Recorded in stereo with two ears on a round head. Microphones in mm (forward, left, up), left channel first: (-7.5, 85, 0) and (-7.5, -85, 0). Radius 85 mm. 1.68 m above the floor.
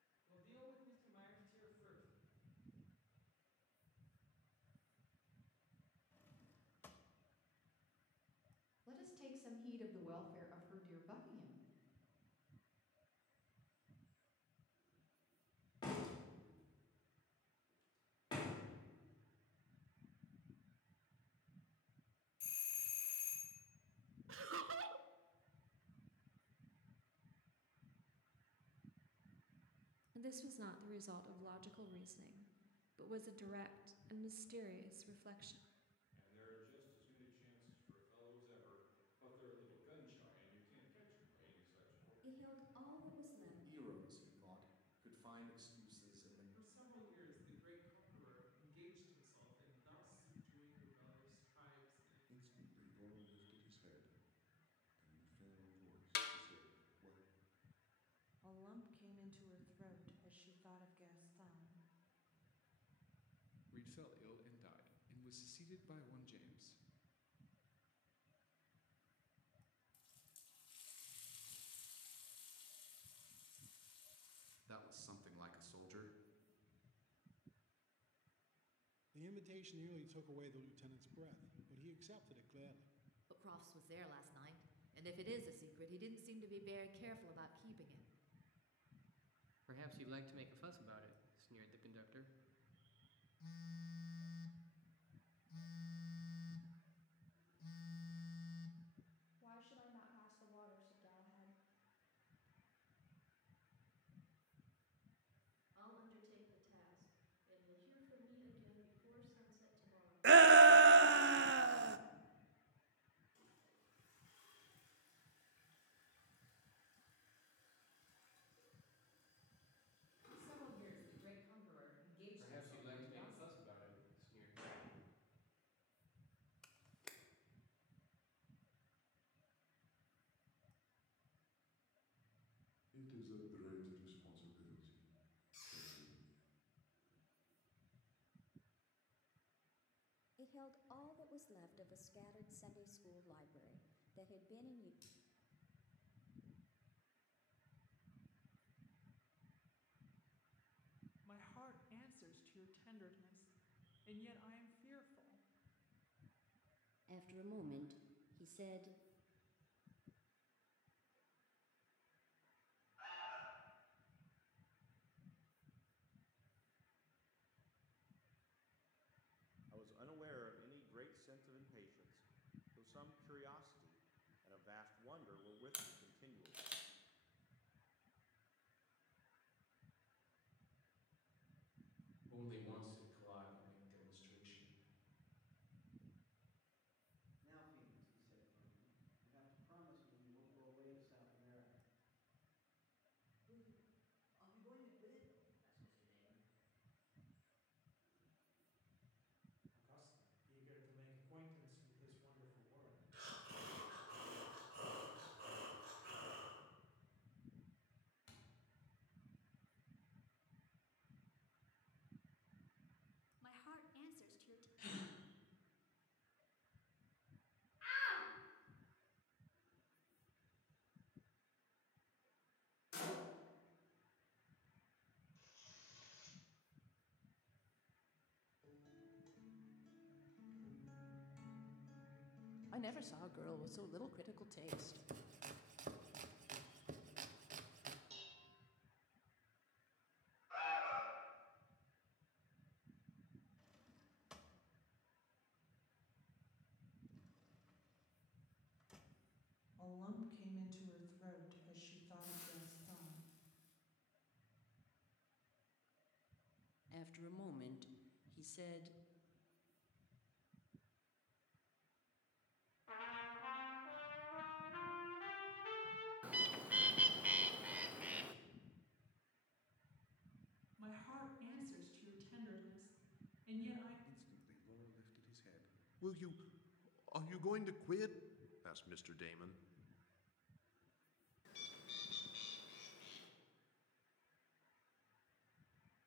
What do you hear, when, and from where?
0.3 s a man speaking: 45° left (ahead or behind), 6 m
6.1 s a drawer: 10° left (ahead or behind), 0.9 m
8.9 s a woman speaking: 5° right (ahead or behind), 3 m
15.8 s a door slam: 25° left (ahead or behind), 3.5 m
22.4 s a doorbell: 60° left (ahead or behind), 1.9 m
24.3 s laughter: 70° right (ahead or behind), 0.6 m
30.1 s a woman speaking: 50° right (ahead or behind), 0.8 m
36.1 s a man speaking: 50° left (ahead or behind), 5 m
42.2 s a woman speaking: 75° right (ahead or behind), 3.5 m
43.6 s a man speaking: 25° right (ahead or behind), 2 m
46.5 s a woman speaking: 75° right (ahead or behind), 4 m
52.3 s a man speaking: 30° right (ahead or behind), 1.8 m
56.1 s a snare drum: 55° left (ahead or behind), 1.2 m
58.4 s a woman speaking: 10° right (ahead or behind), 1.7 m
63.7 s a man speaking: 45° left (ahead or behind), 0.9 m
69.9 s a running tap: 25° left (ahead or behind), 1.5 m
74.7 s a man speaking: 85° right, 1.0 m
79.1 s a man speaking: 35° right (ahead or behind), 0.6 m
83.3 s a woman speaking: 55° right (ahead or behind), 0.7 m
89.7 s a man speaking: 75° right (ahead or behind), 0.7 m
93.4 s a phone buzzing: 50° left (ahead or behind), 1.2 m
99.4 s a woman speaking: 40° left (ahead or behind), 1.3 m
105.8 s a woman speaking: 65° right (ahead or behind), 3 m
110.2 s a shout: 60° right (ahead or behind), 0.7 m
113.3 s a toilet flushing: 45° left (ahead or behind), 3.5 m
120.3 s a woman speaking: 30° left (ahead or behind), 5 m
122.4 s a man speaking: 45° left (ahead or behind), 5.5 m
124.6 s a gunshot: 5° right (ahead or behind), 4 m
126.6 s a camera shutter: 5° left (ahead or behind), 1.0 m
132.9 s a man speaking: 65° left (ahead or behind), 4 m
135.5 s a squeak: 40° left (ahead or behind), 6 m
140.4 s a woman speaking: 15° left (ahead or behind), 0.9 m
145.0 s cutlery clinking: 20° left (ahead or behind), 4 m
151.2 s a woman speaking: 10° left (ahead or behind), 1.2 m
157.1 s a woman speaking: 45° right (ahead or behind), 0.6 m
163.0 s an alarm: 5° left (ahead or behind), 5 m
169.7 s a man speaking: 20° right (ahead or behind), 0.7 m
175.7 s a camera shutter: 5° right (ahead or behind), 1.5 m
182.3 s a man speaking: 85° left, 6.5 m
187.4 s a man speaking: 20° right (ahead or behind), 5 m
193.5 s a man speaking: 15° right (ahead or behind), 6 m
199.7 s a man speaking: 35° right (ahead or behind), 3.5 m
203.1 s breathing: 55° right (ahead or behind), 3.5 m
208.3 s a thud: 65° left (ahead or behind), 4 m
213.4 s a woman speaking: 85° left, 1.2 m
214.8 s a gasp: 45° left (ahead or behind), 2.5 m
217.8 s a shout: 85° left, 6 m
222.9 s a door slam: 55° left (ahead or behind), 5 m
225.3 s tearing paper: 15° left (ahead or behind), 2.5 m
228.6 s a guitar: 5° right (ahead or behind), 2.5 m
232.7 s a woman speaking: 15° left (ahead or behind), 0.7 m
234.7 s chopping: 40° right (ahead or behind), 0.6 m
238.1 s dishes clattering: 35° right (ahead or behind), 1.7 m
240.5 s an alarm: 5° left (ahead or behind), 6.5 m
243.6 s a drawer: 5° right (ahead or behind), 0.9 m
249.8 s a woman speaking: 20° left (ahead or behind), 3 m
252.2 s a hiss: 40° left (ahead or behind), 3 m
256.9 s a woman speaking: 55° left (ahead or behind), 0.9 m
262.9 s a trumpet: 30° left (ahead or behind), 2.5 m
266.2 s a bird: 10° right (ahead or behind), 0.6 m
270.8 s a woman speaking: 85° right, 3 m
274.1 s a man speaking: 60° left (ahead or behind), 1.3 m
276.0 s a man speaking: 70° left (ahead or behind), 0.6 m
281.4 s a bird: 65° left (ahead or behind), 1.7 m